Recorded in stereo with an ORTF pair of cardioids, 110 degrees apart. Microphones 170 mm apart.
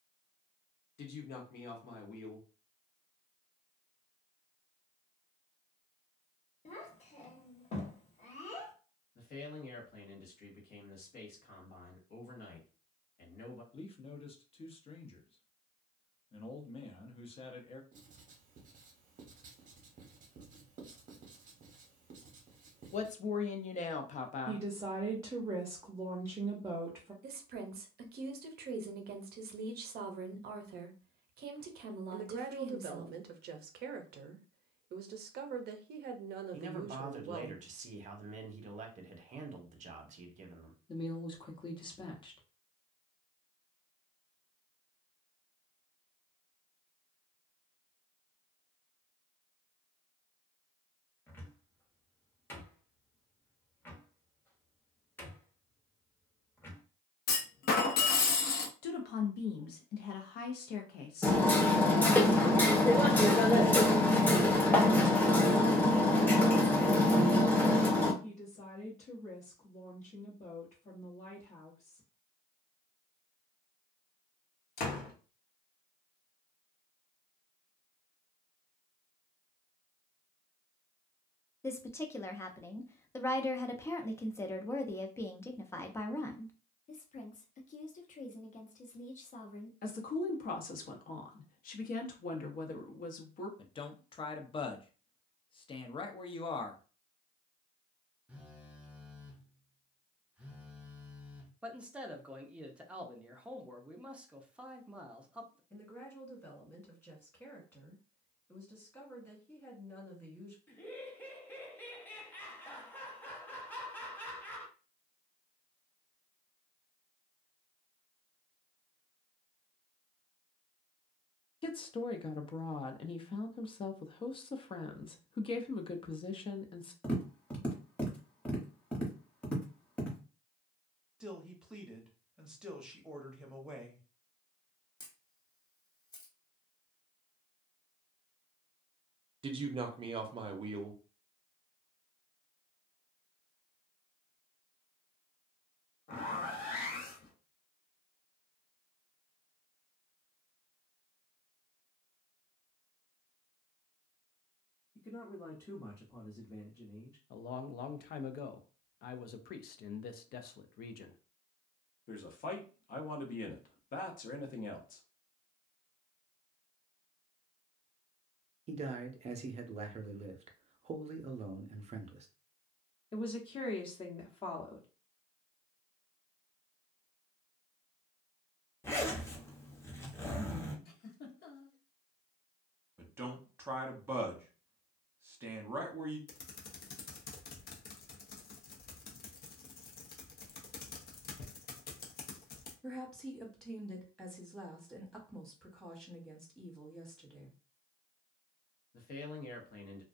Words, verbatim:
Did you knock me off my wheel? The failing airplane industry became the space combine overnight, and nobody... Leaf noticed two strangers. An old man who sat at air... What's worrying you now, Papa? He decided to risk launching a boat for... This prince, accused of treason against his liege sovereign, Arthur, came to Camelot to free himself. In the gradual development of Jeff's character, it was discovered that he had none of he the usual... He never bothered well. later to see how the men he'd elected had handled the jobs he had given them. The meal was quickly dispatched. On beams and had a high staircase. He decided to risk launching a boat from the lighthouse. This particular happening, the writer had apparently considered worthy of being dignified by run. This prince, accused of treason against his liege sovereign... As the cooling process went on, she began to wonder whether it was worth... But don't try to budge. Stand right where you are. But instead of going either to Albany or homeward, we must go five miles up... In the gradual development of Jeff's character, it was discovered that he had none of the usual... Kit's story got abroad, and he found himself with hosts of friends who gave him a good position and... Still he pleaded, and still she ordered him away. Did you knock me off my wheel? He could not rely too much upon his advantage in age. A long, long time ago, I was a priest in this desolate region. If there's a fight, I want to be in it. Bats or anything else. He died as he had latterly lived, wholly alone and friendless. It was a curious thing that followed. But don't try to budge. Stand right where you... Perhaps he obtained it as his last and utmost precaution against evil yesterday. The failing airplane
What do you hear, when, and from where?
1.0 s a man speaking: 70° left, 1.1 m
6.7 s a child speaking: 40° left, 1.2 m
9.2 s a man speaking: 70° left, 1.3 m
13.7 s a man speaking: 35° left, 0.7 m
17.9 s writing: 50° right, 0.7 m
22.9 s a woman speaking: 45° left, 0.6 m
24.5 s a woman speaking: 15° right, 0.6 m
27.2 s a woman speaking: 65° right, 0.7 m
32.1 s a woman speaking: 65° right, 0.6 m
36.5 s a man speaking: 45° right, 0.8 m
40.9 s a woman speaking: 30° left, 0.9 m
51.3 s a cupboard door: 10° left, 0.9 m
57.3 s a clunk: 65° left, 0.8 m
58.8 s a woman speaking: 70° left, 0.6 m
61.2 s hammering: 10° left, 0.8 m
68.2 s a woman speaking: 40° left, 0.9 m
74.8 s a door slam: 70° left, 1.1 m
81.6 s a woman speaking: 15° left, 0.6 m
86.9 s a woman speaking: 45° left, 0.9 m
89.8 s a woman speaking: 55° left, 0.8 m
93.6 s a man speaking: 30° left, 0.6 m
98.3 s a phone buzzing: 5° right, 0.6 m
101.6 s a man speaking: 5° right, 0.5 m
105.7 s a woman speaking: 15° left, 1.4 m
110.7 s laughter: 10° left, 1.1 m
121.6 s a woman speaking: 30° left, 0.5 m
127.0 s tapping: 5° left, 1.0 m
131.2 s a man speaking: 5° right, 0.8 m
135.0 s a camera shutter: 25° left, 0.9 m
139.4 s a man speaking: 30° right, 0.6 m
146.1 s a zipper: 60° left, 1.2 m
154.9 s a man speaking: 20° left, 0.8 m
157.3 s a man speaking: 65° left, 0.5 m
162.1 s a man speaking: 55° left, 0.8 m
168.7 s a man speaking: 40° right, 0.6 m
173.1 s a woman speaking: 30° left, 0.9 m
178.8 s a zipper: 15° left, 0.8 m
180.8 s a giggle: 70° left, 1.0 m
183.0 s a man speaking: 15° right, 0.9 m
186.3 s typing on a keyboard: 65° left, 0.7 m
192.8 s a woman speaking: 5° left, 1.0 m
198.9 s a man speaking: 60° left, 0.8 m